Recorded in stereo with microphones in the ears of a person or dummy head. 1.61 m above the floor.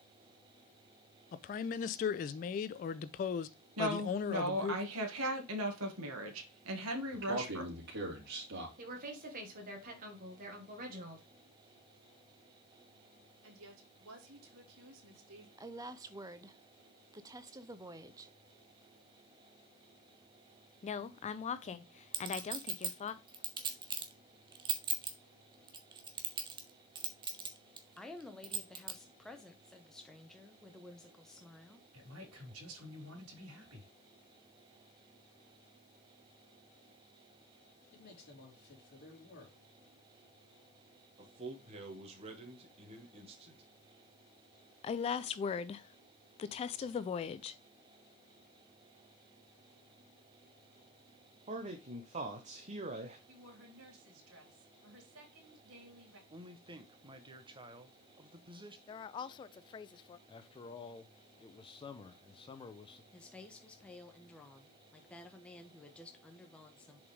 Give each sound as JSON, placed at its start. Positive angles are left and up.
{"t": 1.3, "sound": "a man speaking", "side_deg": 40, "distance_m": 0.6}
{"t": 3.8, "sound": "a woman speaking", "side_deg": -80, "distance_m": 2.0}
{"t": 7.1, "sound": "a man speaking", "side_deg": -65, "distance_m": 2.5}
{"t": 8.8, "sound": "a woman speaking", "side_deg": -50, "distance_m": 1.9}
{"t": 13.4, "sound": "a woman speaking", "side_deg": -80, "distance_m": 2.5}
{"t": 15.6, "sound": "a woman speaking", "side_deg": -20, "distance_m": 0.6}
{"t": 20.8, "sound": "a woman speaking", "side_deg": 35, "distance_m": 0.8}
{"t": 22.1, "sound": "a clink", "side_deg": -25, "distance_m": 1.1}
{"t": 28.0, "sound": "a woman speaking", "side_deg": 0, "distance_m": 1.1}
{"t": 31.9, "sound": "a man speaking", "side_deg": -80, "distance_m": 4.0}
{"t": 37.9, "sound": "a man speaking", "side_deg": 60, "distance_m": 3.5}
{"t": 41.2, "sound": "a man speaking", "side_deg": -35, "distance_m": 1.8}
{"t": 44.8, "sound": "a woman speaking", "side_deg": 30, "distance_m": 0.5}
{"t": 51.5, "sound": "a man speaking", "side_deg": -35, "distance_m": 1.0}
{"t": 53.3, "sound": "a woman speaking", "side_deg": -80, "distance_m": 3.5}
{"t": 56.3, "sound": "a man speaking", "side_deg": -25, "distance_m": 1.0}
{"t": 58.9, "sound": "a woman speaking", "side_deg": 25, "distance_m": 0.5}
{"t": 60.3, "sound": "a man speaking", "side_deg": 25, "distance_m": 0.9}
{"t": 63.1, "sound": "a woman speaking", "side_deg": 5, "distance_m": 1.3}